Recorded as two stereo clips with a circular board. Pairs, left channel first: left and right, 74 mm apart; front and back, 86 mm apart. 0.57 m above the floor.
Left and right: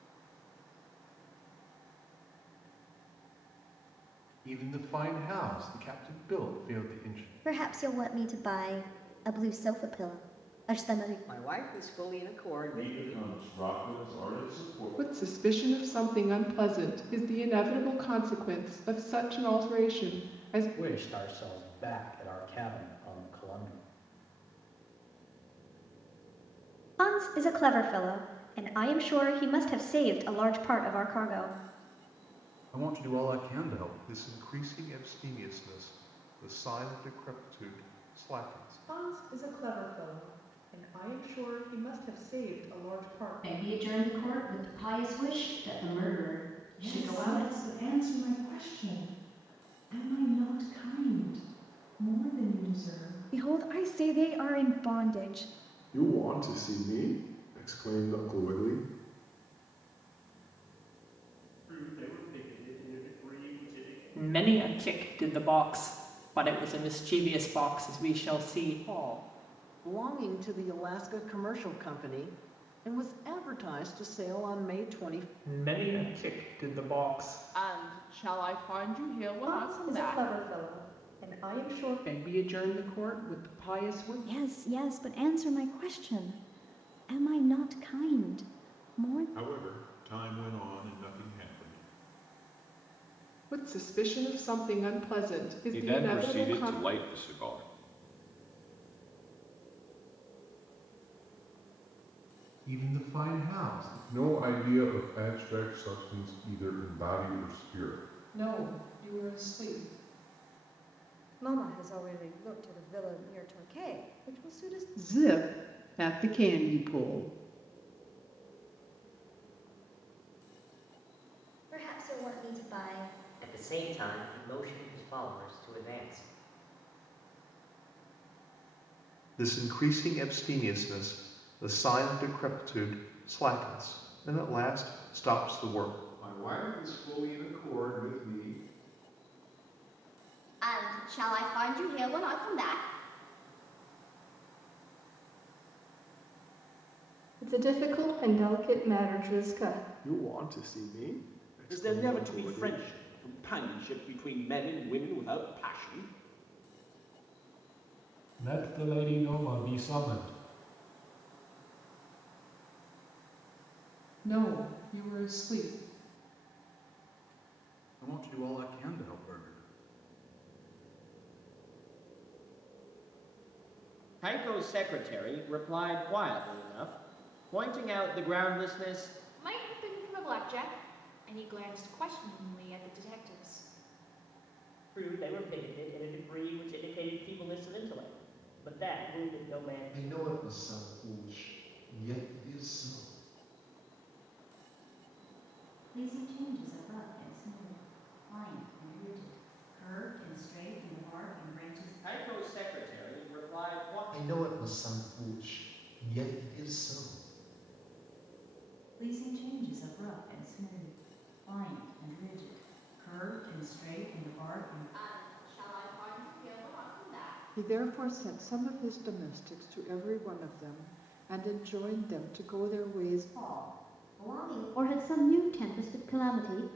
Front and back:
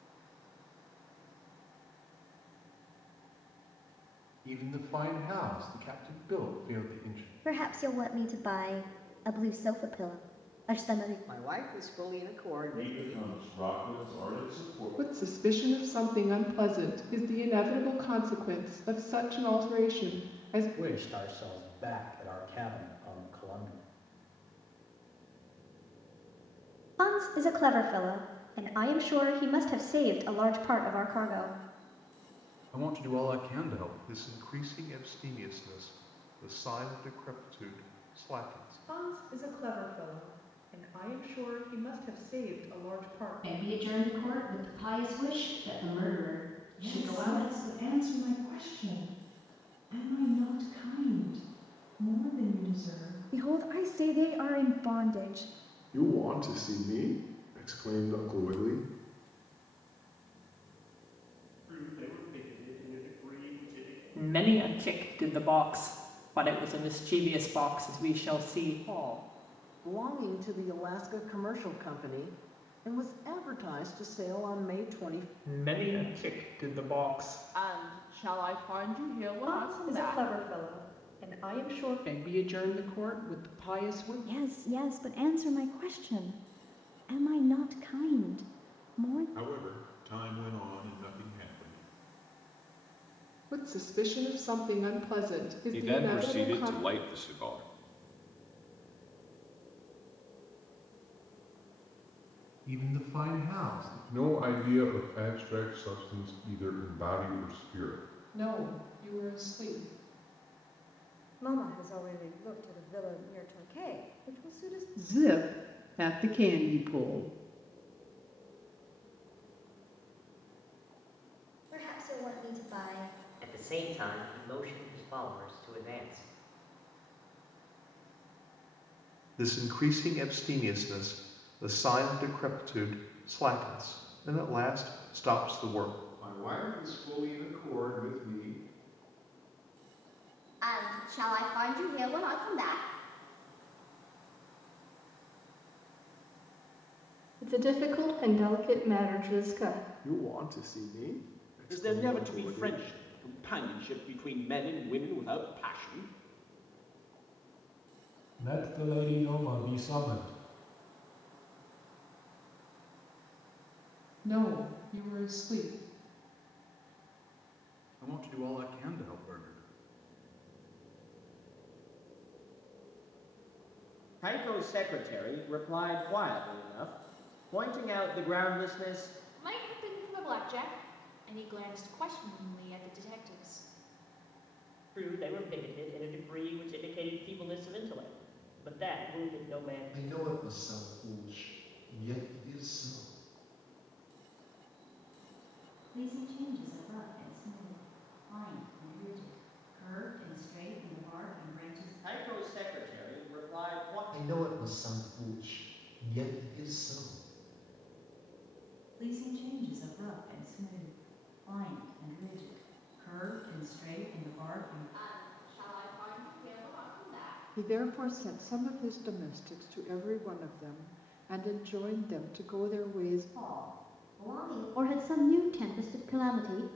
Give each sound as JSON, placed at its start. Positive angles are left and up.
{"t": 4.5, "sound": "a man speaking", "azimuth_deg": -170, "distance_m": 1.6}
{"t": 7.5, "sound": "a woman speaking", "azimuth_deg": -165, "distance_m": 0.7}
{"t": 11.3, "sound": "a man speaking", "azimuth_deg": 145, "distance_m": 1.0}
{"t": 12.7, "sound": "a man speaking", "azimuth_deg": 120, "distance_m": 3.5}
{"t": 15.0, "sound": "a woman speaking", "azimuth_deg": -170, "distance_m": 1.4}
{"t": 20.8, "sound": "a man speaking", "azimuth_deg": 135, "distance_m": 1.6}
{"t": 27.0, "sound": "a woman speaking", "azimuth_deg": 165, "distance_m": 0.9}
{"t": 32.7, "sound": "a man speaking", "azimuth_deg": -135, "distance_m": 1.4}
{"t": 34.1, "sound": "a man speaking", "azimuth_deg": -120, "distance_m": 1.1}
{"t": 38.9, "sound": "a woman speaking", "azimuth_deg": -125, "distance_m": 2.5}
{"t": 43.4, "sound": "a woman speaking", "azimuth_deg": 170, "distance_m": 5.5}
{"t": 46.8, "sound": "a woman speaking", "azimuth_deg": 155, "distance_m": 4.0}
{"t": 53.3, "sound": "a woman speaking", "azimuth_deg": 175, "distance_m": 0.9}
{"t": 55.9, "sound": "a man speaking", "azimuth_deg": 105, "distance_m": 1.8}
{"t": 61.7, "sound": "a man speaking", "azimuth_deg": 145, "distance_m": 5.0}
{"t": 64.2, "sound": "a woman speaking", "azimuth_deg": 170, "distance_m": 1.2}
{"t": 68.9, "sound": "a woman speaking", "azimuth_deg": -165, "distance_m": 1.0}
{"t": 75.5, "sound": "a woman speaking", "azimuth_deg": -130, "distance_m": 1.5}
{"t": 77.5, "sound": "a woman speaking", "azimuth_deg": 155, "distance_m": 0.6}
{"t": 79.5, "sound": "a woman speaking", "azimuth_deg": -105, "distance_m": 0.9}
{"t": 82.0, "sound": "a woman speaking", "azimuth_deg": 80, "distance_m": 1.4}
{"t": 84.3, "sound": "a woman speaking", "azimuth_deg": -175, "distance_m": 0.6}
{"t": 89.3, "sound": "a man speaking", "azimuth_deg": -160, "distance_m": 1.6}
{"t": 93.5, "sound": "a woman speaking", "azimuth_deg": 155, "distance_m": 1.2}
{"t": 95.7, "sound": "a man speaking", "azimuth_deg": 80, "distance_m": 0.8}
{"t": 102.7, "sound": "a man speaking", "azimuth_deg": -130, "distance_m": 2.5}
{"t": 104.1, "sound": "a man speaking", "azimuth_deg": -135, "distance_m": 1.4}
{"t": 108.3, "sound": "a woman speaking", "azimuth_deg": -145, "distance_m": 3.0}
{"t": 111.4, "sound": "a woman speaking", "azimuth_deg": -5, "distance_m": 0.9}
{"t": 115.0, "sound": "a woman speaking", "azimuth_deg": 150, "distance_m": 0.7}
{"t": 121.7, "sound": "a woman speaking", "azimuth_deg": 160, "distance_m": 3.0}
{"t": 123.4, "sound": "a man speaking", "azimuth_deg": 115, "distance_m": 2.0}
{"t": 129.4, "sound": "a man speaking", "azimuth_deg": 130, "distance_m": 1.1}
{"t": 136.2, "sound": "a man speaking", "azimuth_deg": 135, "distance_m": 5.0}
{"t": 140.6, "sound": "a woman speaking", "azimuth_deg": 165, "distance_m": 1.4}
{"t": 147.4, "sound": "a woman speaking", "azimuth_deg": -125, "distance_m": 1.2}
{"t": 150.0, "sound": "a man speaking", "azimuth_deg": 35, "distance_m": 0.8}
{"t": 151.7, "sound": "a man speaking", "azimuth_deg": 55, "distance_m": 1.0}
{"t": 158.4, "sound": "a man speaking", "azimuth_deg": 30, "distance_m": 1.6}
{"t": 164.2, "sound": "a woman speaking", "azimuth_deg": 135, "distance_m": 2.5}
{"t": 168.0, "sound": "a man speaking", "azimuth_deg": 120, "distance_m": 1.4}
{"t": 174.2, "sound": "a man speaking", "azimuth_deg": -5, "distance_m": 1.2}
{"t": 179.4, "sound": "a woman speaking", "azimuth_deg": -160, "distance_m": 1.8}
{"t": 184.9, "sound": "a man speaking", "azimuth_deg": 100, "distance_m": 2.0}
{"t": 189.9, "sound": "a man speaking", "azimuth_deg": 150, "distance_m": 5.0}
{"t": 195.9, "sound": "a woman speaking", "azimuth_deg": 165, "distance_m": 4.5}
{"t": 202.0, "sound": "a man speaking", "azimuth_deg": 145, "distance_m": 4.5}
{"t": 204.1, "sound": "a man speaking", "azimuth_deg": 165, "distance_m": 3.0}
{"t": 209.0, "sound": "a woman speaking", "azimuth_deg": 130, "distance_m": 4.5}
{"t": 214.9, "sound": "a woman speaking", "azimuth_deg": -175, "distance_m": 4.0}
{"t": 217.6, "sound": "a woman speaking", "azimuth_deg": -125, "distance_m": 0.8}
{"t": 223.3, "sound": "a woman speaking", "azimuth_deg": 165, "distance_m": 5.0}
{"t": 224.8, "sound": "a woman speaking", "azimuth_deg": 130, "distance_m": 0.7}